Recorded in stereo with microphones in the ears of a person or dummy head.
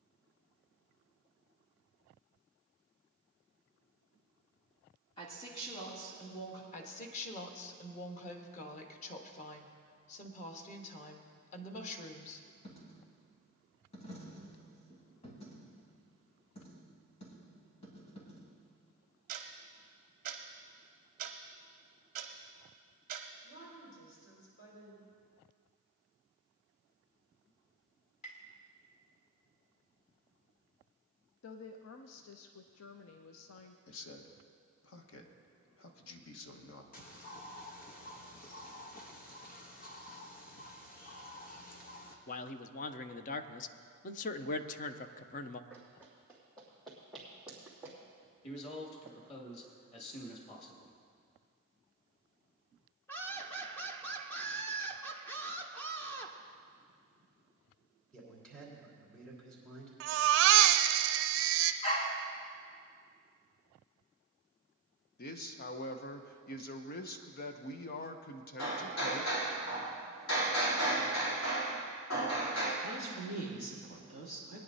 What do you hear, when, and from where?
5.2 s a woman speaking: 25° left (ahead or behind), 3 m
6.7 s a woman speaking: 45° left (ahead or behind), 1.3 m
12.6 s a dropped coin: 30° left (ahead or behind), 2.5 m
19.3 s ticking: 50° right (ahead or behind), 1.1 m
23.4 s a woman speaking: 85° left, 4.5 m
28.2 s tapping: 50° left (ahead or behind), 1.6 m
31.4 s a woman speaking: 85° left, 0.5 m
33.9 s a man speaking: 70° left (ahead or behind), 1.3 m
36.9 s a bird: 45° left (ahead or behind), 1.0 m
42.3 s a man speaking: 40° left (ahead or behind), 0.5 m
45.7 s running footsteps: 10° left (ahead or behind), 3.5 m; by 49.2 s 30° right (ahead or behind), 2.5 m
48.4 s a man speaking: 40° left (ahead or behind), 2 m
53.1 s laughter: 10° left (ahead or behind), 0.6 m
58.1 s a man speaking: centre (ahead or behind), 3.5 m
60.0 s a baby crying: 70° right (ahead or behind), 0.6 m
61.8 s a dog barking: 35° left (ahead or behind), 3.5 m
65.2 s a man speaking: 45° left (ahead or behind), 0.8 m
68.6 s hammering: 85° left, 3.5 m
72.8 s a woman speaking: 50° left (ahead or behind), 3 m